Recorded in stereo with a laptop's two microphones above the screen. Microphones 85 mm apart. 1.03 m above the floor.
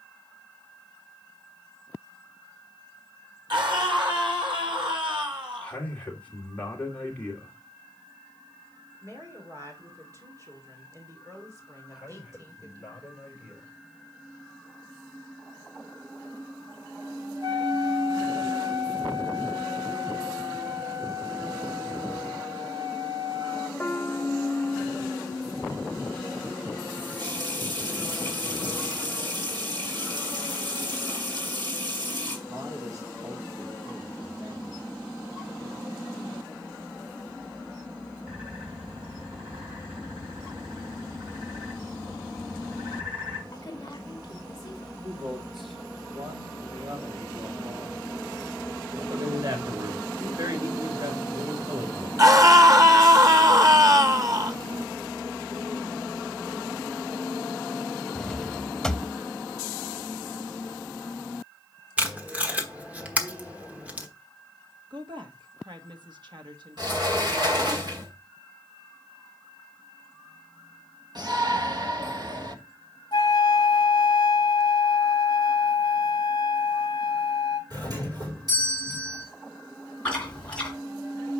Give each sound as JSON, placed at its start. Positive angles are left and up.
{"t": 3.5, "sound": "a scream", "side_deg": -65, "distance_m": 2.0}
{"t": 5.6, "sound": "a man speaking", "side_deg": 15, "distance_m": 2.5}
{"t": 9.0, "sound": "a woman speaking", "side_deg": -45, "distance_m": 3.0}
{"t": 11.9, "sound": "a man speaking", "side_deg": -5, "distance_m": 4.0}
{"t": 17.4, "sound": "a flute", "side_deg": -65, "distance_m": 1.1}
{"t": 23.8, "sound": "a piano", "side_deg": 20, "distance_m": 0.6}
{"t": 26.9, "sound": "a running tap", "side_deg": -60, "distance_m": 4.0}
{"t": 32.5, "sound": "a man speaking", "side_deg": -40, "distance_m": 1.3}
{"t": 38.3, "sound": "a bird", "side_deg": -85, "distance_m": 6.5}
{"t": 43.5, "sound": "a woman speaking", "side_deg": 45, "distance_m": 2.0}
{"t": 45.0, "sound": "a man speaking", "side_deg": -75, "distance_m": 3.0}
{"t": 49.0, "sound": "a man speaking", "side_deg": -50, "distance_m": 5.0}
{"t": 52.2, "sound": "a scream", "side_deg": -45, "distance_m": 1.2}
{"t": 58.1, "sound": "a drawer", "side_deg": 5, "distance_m": 0.7}
{"t": 62.0, "sound": "tape being pulled", "side_deg": -20, "distance_m": 1.1}
{"t": 64.9, "sound": "a woman speaking", "side_deg": -60, "distance_m": 1.3}
{"t": 66.8, "sound": "a sliding door", "side_deg": -55, "distance_m": 1.9}
{"t": 71.2, "sound": "a shout", "side_deg": -55, "distance_m": 1.7}
{"t": 73.1, "sound": "a flute", "side_deg": 55, "distance_m": 2.0}
{"t": 77.7, "sound": "a doorbell", "side_deg": -55, "distance_m": 4.0}
{"t": 80.0, "sound": "chewing", "side_deg": 15, "distance_m": 2.0}